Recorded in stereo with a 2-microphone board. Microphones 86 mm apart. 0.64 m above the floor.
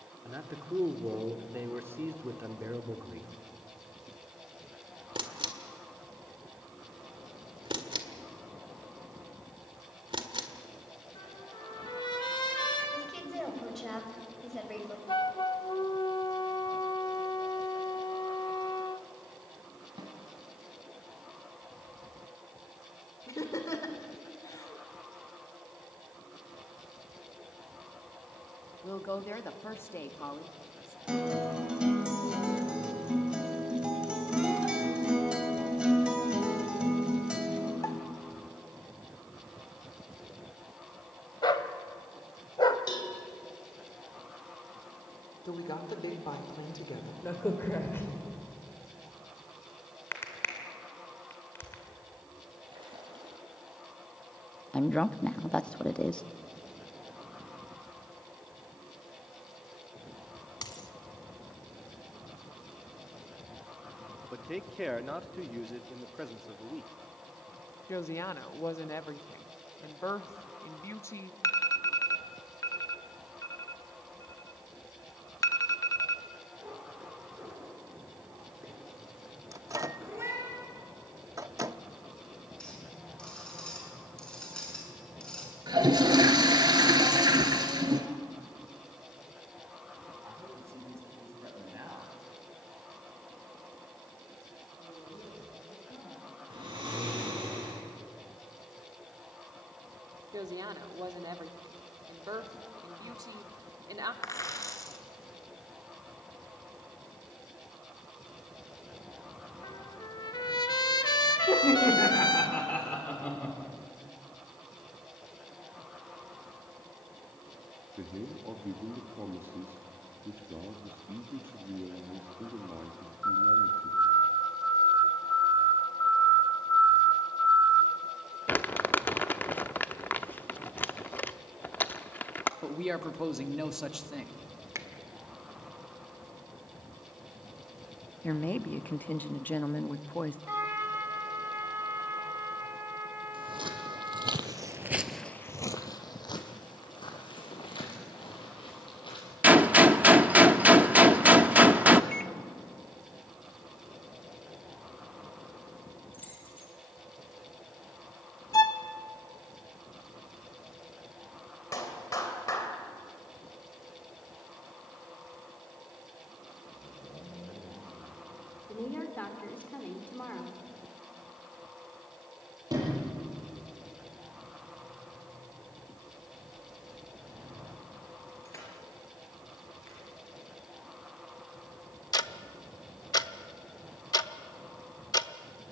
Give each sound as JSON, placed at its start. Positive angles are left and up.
{"t": 0.2, "sound": "a man speaking", "side_deg": -30, "distance_m": 1.5}
{"t": 5.2, "sound": "a camera shutter", "side_deg": -70, "distance_m": 1.7}
{"t": 11.2, "sound": "a trumpet", "side_deg": 65, "distance_m": 4.5}
{"t": 12.9, "sound": "a woman speaking", "side_deg": 5, "distance_m": 4.0}
{"t": 15.1, "sound": "a flute", "side_deg": 70, "distance_m": 0.5}
{"t": 20.0, "sound": "a snare drum", "side_deg": -55, "distance_m": 3.0}
{"t": 23.3, "sound": "laughter", "side_deg": 40, "distance_m": 2.5}
{"t": 28.8, "sound": "a woman speaking", "side_deg": 30, "distance_m": 1.1}
{"t": 31.1, "sound": "a guitar", "side_deg": -10, "distance_m": 3.0}
{"t": 37.8, "sound": "a pop", "side_deg": 40, "distance_m": 1.8}
{"t": 41.4, "sound": "a dog barking", "side_deg": 60, "distance_m": 1.1}
{"t": 42.9, "sound": "a cowbell", "side_deg": 55, "distance_m": 3.0}
{"t": 45.5, "sound": "a woman speaking", "side_deg": 60, "distance_m": 2.5}
{"t": 47.2, "sound": "a crack", "side_deg": 30, "distance_m": 2.5}
{"t": 52.7, "sound": "a splash", "side_deg": -70, "distance_m": 5.5}
{"t": 54.7, "sound": "a woman speaking", "side_deg": 10, "distance_m": 0.6}
{"t": 60.6, "sound": "a dropped coin", "side_deg": 55, "distance_m": 1.3}
{"t": 64.3, "sound": "a man speaking", "side_deg": -5, "distance_m": 0.8}
{"t": 67.9, "sound": "a woman speaking", "side_deg": 30, "distance_m": 0.6}
{"t": 71.4, "sound": "an alarm", "side_deg": 40, "distance_m": 0.7}
{"t": 76.6, "sound": "a cat meowing", "side_deg": -30, "distance_m": 5.0}
{"t": 79.5, "sound": "a microwave", "side_deg": -40, "distance_m": 0.6}
{"t": 82.6, "sound": "a clink", "side_deg": 10, "distance_m": 5.5}
{"t": 85.7, "sound": "a toilet flushing", "side_deg": -55, "distance_m": 1.6}
{"t": 90.2, "sound": "a man speaking", "side_deg": -35, "distance_m": 4.0}
{"t": 94.8, "sound": "a woman speaking", "side_deg": 60, "distance_m": 8.0}
{"t": 96.5, "sound": "snoring", "side_deg": -75, "distance_m": 6.0}
{"t": 100.3, "sound": "a woman speaking", "side_deg": -50, "distance_m": 1.4}
{"t": 104.2, "sound": "a dropped coin", "side_deg": 40, "distance_m": 1.9}
{"t": 109.6, "sound": "a trumpet", "side_deg": 60, "distance_m": 1.6}
{"t": 111.5, "sound": "laughter", "side_deg": 20, "distance_m": 2.5}
{"t": 117.9, "sound": "a man speaking", "side_deg": -25, "distance_m": 1.2}
{"t": 123.2, "sound": "a siren", "side_deg": 0, "distance_m": 9.0}
{"t": 128.5, "sound": "crumpling", "side_deg": 20, "distance_m": 0.6}
{"t": 132.6, "sound": "a man speaking", "side_deg": -5, "distance_m": 1.1}
{"t": 134.8, "sound": "a finger snap", "side_deg": -40, "distance_m": 1.1}
{"t": 138.2, "sound": "a woman speaking", "side_deg": 20, "distance_m": 0.5}
{"t": 140.5, "sound": "a trumpet", "side_deg": -30, "distance_m": 1.0}
{"t": 143.3, "sound": "footsteps", "side_deg": -75, "distance_m": 2.5}
{"t": 149.4, "sound": "a gunshot", "side_deg": -20, "distance_m": 0.6}
{"t": 152.1, "sound": "a microwave", "side_deg": 10, "distance_m": 0.6}
{"t": 156.1, "sound": "keys jangling", "side_deg": 25, "distance_m": 5.0}
{"t": 158.5, "sound": "a violin", "side_deg": 45, "distance_m": 1.3}
{"t": 161.7, "sound": "a clap", "side_deg": 40, "distance_m": 3.0}
{"t": 166.7, "sound": "a man speaking", "side_deg": 65, "distance_m": 3.5}
{"t": 168.7, "sound": "a woman speaking", "side_deg": 20, "distance_m": 2.0}
{"t": 172.7, "sound": "a sliding door", "side_deg": -45, "distance_m": 10.0}
{"t": 178.4, "sound": "crushing", "side_deg": 40, "distance_m": 5.5}
{"t": 182.1, "sound": "ticking", "side_deg": 50, "distance_m": 0.7}